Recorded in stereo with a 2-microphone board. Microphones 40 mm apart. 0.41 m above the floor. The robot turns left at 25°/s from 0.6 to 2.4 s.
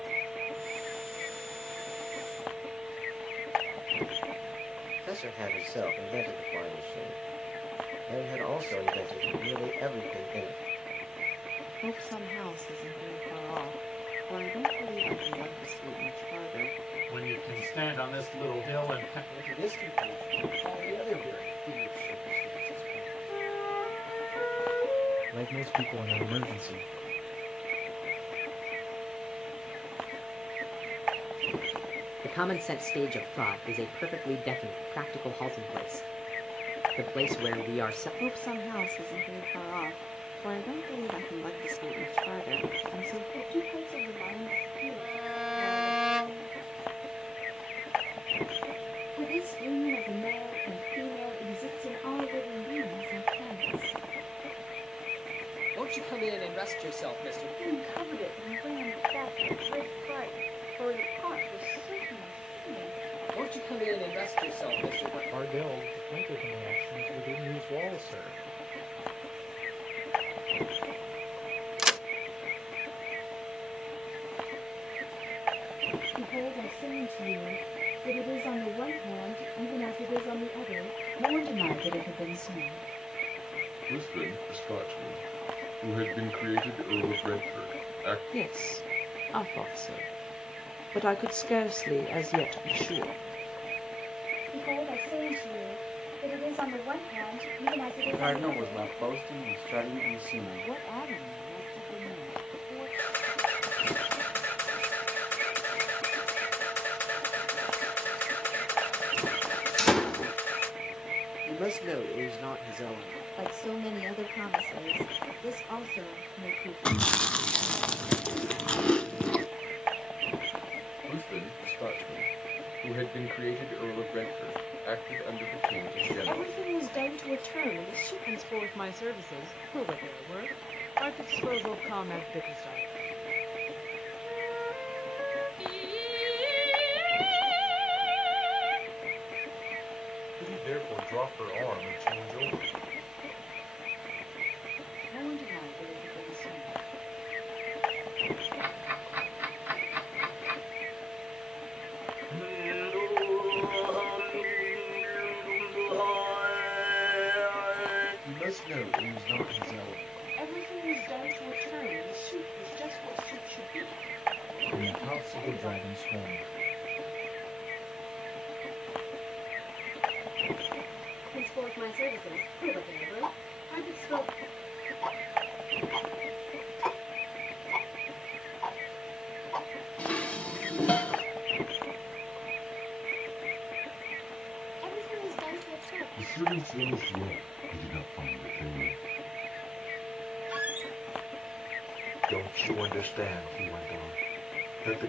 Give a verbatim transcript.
Professor had himself invented the flying machine, and had also invented nearly everything in it. Hope-Some House isn't very far off, though I don't believe I can run the street much farther. When you can stand on this little hill and... and to this conclusion, all the other very foolish circumstances come. Like most people in an emergency. The common-sense stage of thought is a perfectly definite, practical halting place. The place where we ourselves... Hope-Some House isn't very far off, for I don't believe I can legislate street much farther, and so put two parts of the mind here. For this union of the male and female exists in all living beings like planets. Won't you come in and rest yourself, mister? You covered it and ran back in great fright, for the pot was certainly human. Won't you come in and rest yourself, mister? Ardell, the plaintiff in the action, is within these walls, sir. Behold, I say unto you, that it is on the one hand, even as it is on the other. No one denied that it had been so. Ruthven, a Scotchman, who had been created Earl of Brentford. Act yes, I thought so. But I could scarcely as yet be sure. Behold, I say unto you, that it is on the one hand, even as it is on the other. The Cardinal was left boasting and strutting in the scenery. What avenue must have been used before... You must know it is not his element. Like so many other promises, this also may prove Ruthven, the Scotchman, who had been created Earl of Brentford, acted under the King as general. Everything was done to a turn in this ship. Henceforth my services, for what they are worth, are at the disposal of Comrade Bickerstaffe. Could he therefore drop her arm and change over? No one denied that it had been so. You must know it is not his element. Everything was done to a turn, and the suit was just what suit should be. And the house of the dragon swarmed. Henceforth my services, for what they are worth, are bespoke. Everything was done to a turn. The servants almost wrong. They did not find that they were... Don't you understand, he went on, that the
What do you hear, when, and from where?
5.1 s a man speaking: 35° right (ahead or behind), 1.3 m
11.8 s a woman speaking: 30° left (ahead or behind), 0.8 m
17.1 s a man speaking: 70° left (ahead or behind), 5 m
19.3 s a man speaking: 55° left (ahead or behind), 3 m
23.3 s a flute: 55° left (ahead or behind), 2.5 m
25.3 s a man speaking: 40° right (ahead or behind), 1.1 m
32.2 s a man speaking: 20° left (ahead or behind), 0.9 m
38.2 s a woman speaking: 30° left (ahead or behind), 0.9 m
43.4 s a woman speaking: 35° left (ahead or behind), 3.5 m
45.0 s a violin: 15° right (ahead or behind), 0.6 m
49.2 s a woman speaking: 55° left (ahead or behind), 3.5 m
55.8 s a man speaking: 10° left (ahead or behind), 1.3 m
57.6 s a woman speaking: 35° right (ahead or behind), 1.8 m
63.3 s a man speaking: 30° left (ahead or behind), 1.8 m
65.3 s a man speaking: 40° right (ahead or behind), 1.1 m
71.8 s a crack: 15° right (ahead or behind), 0.5 m
76.2 s a woman speaking: 70° left (ahead or behind), 3.5 m
81.2 s a woman speaking: 25° left (ahead or behind), 2.5 m
83.9 s a man speaking: 30° right (ahead or behind), 2.5 m
88.3 s a woman speaking: 25° left (ahead or behind), 0.9 m
94.5 s a woman speaking: 35° right (ahead or behind), 3 m
98.1 s a man speaking: 40° right (ahead or behind), 2 m
100.6 s a woman speaking: 30° left (ahead or behind), 0.9 m
103.0 s a camera shutter: 60° left (ahead or behind), 5 m
109.8 s a door slam: 10° left (ahead or behind), 0.7 m
111.5 s a woman speaking: 25° right (ahead or behind), 0.8 m
113.4 s a woman speaking: 20° right (ahead or behind), 1.0 m
116.8 s chewing: 30° left (ahead or behind), 0.7 m
121.1 s a man speaking: 50° left (ahead or behind), 2 m
126.3 s a woman speaking: 40° left (ahead or behind), 1.8 m
128.3 s a woman speaking: 5° left (ahead or behind), 0.9 m
134.2 s a flute: 15° right (ahead or behind), 1.3 m
135.6 s singing: 25° right (ahead or behind), 1.0 m
140.4 s a man speaking: 20° left (ahead or behind), 2.0 m
145.1 s a woman speaking: 25° left (ahead or behind), 1.7 m
148.6 s ticking: 60° right (ahead or behind), 1.8 m
152.3 s singing: 35° right (ahead or behind), 1.6 m
158.2 s a woman speaking: 10° left (ahead or behind), 1.9 m
160.4 s a woman speaking: 40° right (ahead or behind), 2.5 m
164.7 s a man speaking: 5° left (ahead or behind), 1.5 m
171.3 s a woman speaking: 75° left (ahead or behind), 4 m
173.2 s ticking: 15° left (ahead or behind), 1.0 m
180.0 s dishes clattering: 35° left (ahead or behind), 1.0 m
184.8 s a woman speaking: 5° right (ahead or behind), 1.1 m
186.2 s a man speaking: 70° left (ahead or behind), 5 m
190.5 s a squeak: 40° right (ahead or behind), 0.8 m
192.3 s a man speaking: 55° left (ahead or behind), 5 m